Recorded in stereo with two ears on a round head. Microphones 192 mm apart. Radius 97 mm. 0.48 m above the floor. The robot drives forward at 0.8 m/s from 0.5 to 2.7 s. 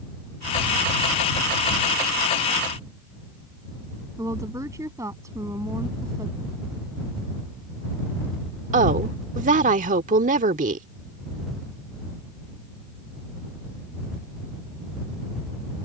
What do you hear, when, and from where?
4.2 s a woman speaking: 15° right (ahead or behind)
8.7 s a woman speaking: 40° right (ahead or behind)